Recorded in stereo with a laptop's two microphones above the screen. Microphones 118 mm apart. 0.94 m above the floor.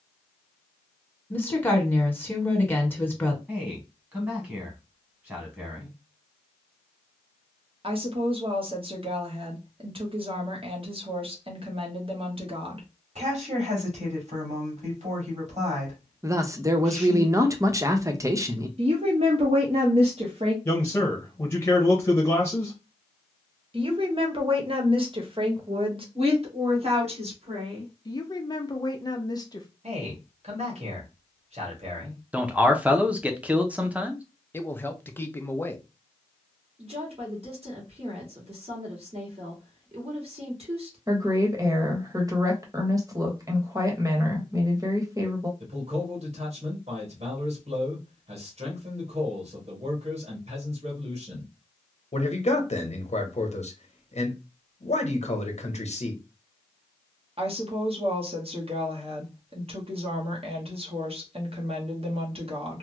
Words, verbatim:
Mister Gardinier soon wrote again to his brother. "Hey, come back here," shouted Parry. "I suppose well," said Sir Galahad, and took his armor and his horse, and commended them unto God. The cashier hesitated for a moment before he replied. Thus there was really not much affectation. Do you remember waiting on Mister Frank? Young sir, would you care to look through the glasses? Do you remember waiting on Mister Frank Woods? With or without his prey? Do you remember waiting on Mister Hey, come back here, shouted Parry. Don't our fellows get killed sometimes? It will help to keep him away. To judge by the distant appearance of the summit of Snæfell, it would have seemed too st- Her grave air, her direct earnest look, and quiet manner made it very favorable. The Pulkovo detachment, by its valorous blow, has strengthened the cause of the workers' and peasants' revolution. What have you got, then? Inquired Porthos. And why do you call it a country seat? I suppose well, said Sir Galahad, and took his armor and his horse, and commended them unto God.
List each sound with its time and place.
1.3 s a woman speaking: 15° left (ahead or behind), 1.4 m
3.5 s a man speaking: 15° right (ahead or behind), 1.3 m
7.8 s a woman speaking: 50° right (ahead or behind), 1.0 m
13.2 s a woman speaking: 75° right (ahead or behind), 2 m
16.2 s a man speaking: 25° right (ahead or behind), 0.8 m
18.8 s a woman speaking: 60° right (ahead or behind), 0.9 m
20.6 s a man speaking: 20° left (ahead or behind), 0.7 m
23.7 s a woman speaking: 50° right (ahead or behind), 1.1 m
26.1 s a woman speaking: 55° right (ahead or behind), 1.5 m
28.1 s a woman speaking: 35° left (ahead or behind), 0.6 m
29.8 s a man speaking: 65° right (ahead or behind), 1.6 m
32.3 s a man speaking: 10° right (ahead or behind), 0.5 m
34.5 s a man speaking: 20° left (ahead or behind), 0.6 m
36.8 s a woman speaking: 60° right (ahead or behind), 1.8 m
41.1 s a woman speaking: 30° right (ahead or behind), 1.2 m
45.6 s a man speaking: 65° right (ahead or behind), 1.6 m
52.1 s a man speaking: 70° left (ahead or behind), 1.0 m
57.4 s a woman speaking: 55° right (ahead or behind), 1.1 m